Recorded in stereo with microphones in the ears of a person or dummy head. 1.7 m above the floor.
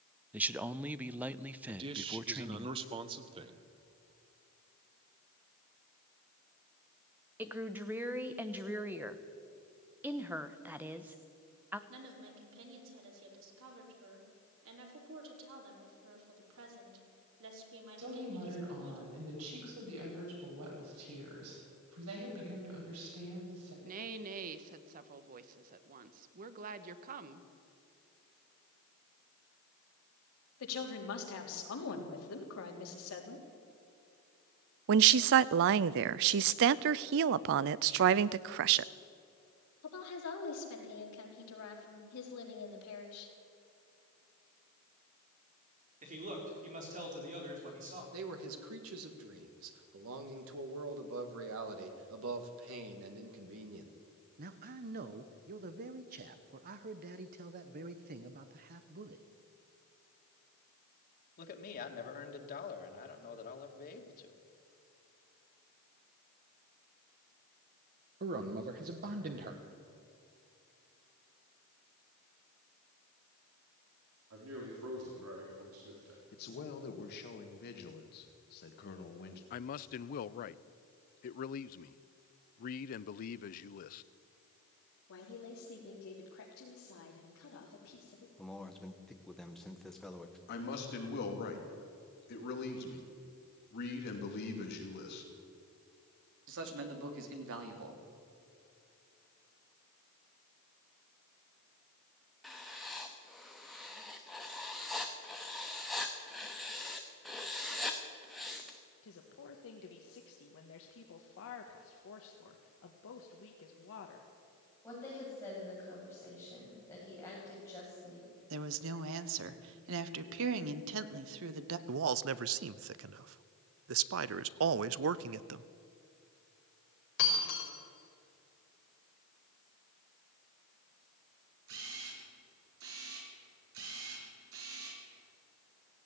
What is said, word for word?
They should only be lightly fed Dish before is training. An unresponsive thing. It grew dreary and drearier. In her, that is. None of my companions had as yet discovered her, and I forbore to tell them of her for the present, lest we might Sylvia again be muttered disappointed. on, and the cheeks of the others were wet with tears, for they had begun to understand the setting. Nay, nay, said several voices at once. We're glad you're come. The children must have someone with them, cried Missus Sedley. When she saw it lying there, she stamped her heel upon it, striving to crush it. Papa has always spent the income he derived from his living in the parish. If he looked, he must tell to the others what he saw. They were his creatures of dreams, belonging to a world above reality, above pain and inconvenience. Now I know you're the very chap where I heard Daddy tell that very thing about the half-bully. Look at me, I never earned a dollar, and I don't know that I'll ever be able to. Her own mother has abandoned her. I've nearly frozen driving home Smithtown. It's well that we're showing vigilance, said Colonel Winch. I must and will write. It relieves me. Read and believe as you list. While he lay sleeping, David crept to his side and cut off a piece of it. The more has been thick with them since this fellow. I must and will write. It relieves me. Read and believe as you list. To such men the book is invaluable. Tis a poor thing to be sixty when there's people far past fourscore, a boast weak as water. What they had said in the conversation, that he acted justly. There was no answer, and after peering intently through the duck... The walls never seem thick enough. The spider is always working at them.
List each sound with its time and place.
0.3 s a man speaking: 10° right (ahead or behind), 0.6 m
1.7 s a man speaking: 25° right (ahead or behind), 1.2 m
7.4 s a woman speaking: 5° right (ahead or behind), 1.1 m
11.9 s a woman speaking: 75° right (ahead or behind), 5 m
18.0 s a woman speaking: 85° right, 10 m
23.8 s a woman speaking: 45° right (ahead or behind), 1.2 m
30.6 s a woman speaking: 85° left, 3.5 m
34.9 s a woman speaking: 50° right (ahead or behind), 0.5 m
39.8 s a woman speaking: 90° left, 4 m
46.0 s a man speaking: 40° right (ahead or behind), 4.5 m
48.1 s a man speaking: 75° right (ahead or behind), 2 m
54.4 s a man speaking: 45° right (ahead or behind), 1.0 m
61.4 s a man speaking: 50° left (ahead or behind), 2 m
68.2 s a man speaking: 45° right (ahead or behind), 1.4 m
74.3 s a man speaking: 80° right, 3.5 m
76.3 s a man speaking: 60° left (ahead or behind), 1.7 m
79.5 s a man speaking: 50° left (ahead or behind), 0.7 m
85.1 s a woman speaking: 80° left, 3.5 m
88.4 s a man speaking: centre (ahead or behind), 1.5 m
90.5 s a man speaking: 50° left (ahead or behind), 3 m
96.5 s a man speaking: 65° right (ahead or behind), 3 m
102.4 s writing: 5° left (ahead or behind), 1.1 m
109.0 s a woman speaking: 75° left (ahead or behind), 1.7 m
114.8 s a woman speaking: 10° left (ahead or behind), 9.5 m
118.5 s a woman speaking: 75° right (ahead or behind), 1.3 m
121.9 s a man speaking: 70° right (ahead or behind), 0.6 m
127.2 s breaking glass: 60° left (ahead or behind), 5 m
131.7 s a camera shutter: 75° right (ahead or behind), 7 m